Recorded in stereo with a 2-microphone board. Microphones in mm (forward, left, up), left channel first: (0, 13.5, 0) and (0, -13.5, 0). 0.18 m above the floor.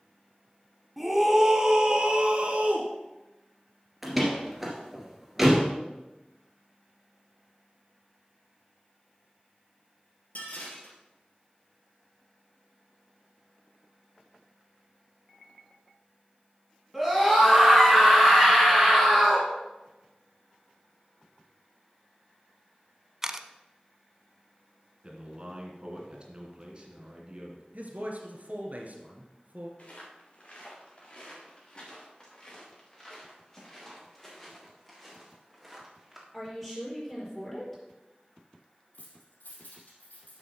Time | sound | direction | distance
1.0 | a scream | 5° right (ahead or behind) | 1.6 m
4.0 | a door slam | 5° right (ahead or behind) | 2.5 m
10.3 | dishes clattering | 65° left (ahead or behind) | 3 m
16.9 | a scream | 10° right (ahead or behind) | 5 m
23.2 | a camera shutter | 20° right (ahead or behind) | 0.6 m
25.0 | a man speaking | 35° right (ahead or behind) | 2.5 m
27.7 | a man speaking | 60° right (ahead or behind) | 2 m
29.8 | footsteps | 45° left (ahead or behind) | 4.5 m
36.3 | a woman speaking | 5° left (ahead or behind) | 5 m
38.9 | keys jangling | 75° left (ahead or behind) | 4 m